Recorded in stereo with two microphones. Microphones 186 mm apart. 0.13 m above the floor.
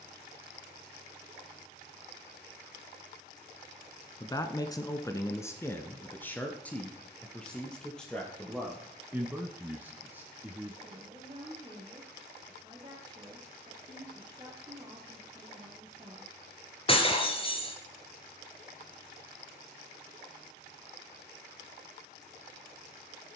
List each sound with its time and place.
4.2 s a man speaking: 20° left (ahead or behind), 1.1 m; by 8.9 s centre (ahead or behind), 3 m
9.1 s a man speaking: 10° right (ahead or behind), 1.2 m
10.8 s a woman speaking: 25° right (ahead or behind), 3.5 m
16.9 s breaking glass: 30° left (ahead or behind), 1.4 m